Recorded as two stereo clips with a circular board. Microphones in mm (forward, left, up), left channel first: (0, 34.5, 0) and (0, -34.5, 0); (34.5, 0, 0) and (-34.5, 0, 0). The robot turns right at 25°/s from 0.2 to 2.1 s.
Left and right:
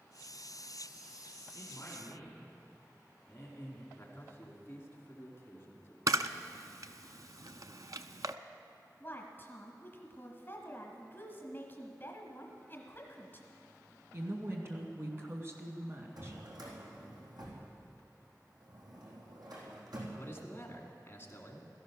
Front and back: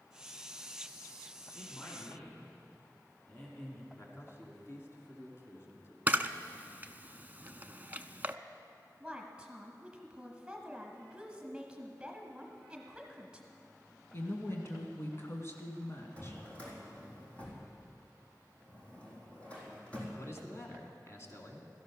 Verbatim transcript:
In my name, and in Prakash faced for the occasion. Why, Tom, we can pull a feather out of the goose and make you a better one, and quicker too. In the winter, we coasted much. What is the matter? Asked Ellen.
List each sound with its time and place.
1.5 s a man speaking: 25° left, 2.5 m; by 3.8 s 35° left, 2.5 m
3.9 s a man speaking: 40° left, 3 m
6.1 s a camera shutter: 115° right, 0.5 m
9.0 s a woman speaking: 115° left, 1.4 m
14.1 s a woman speaking: 45° right, 2.5 m
16.2 s a drawer: 70° right, 3.5 m
20.2 s a man speaking: 40° left, 2.5 m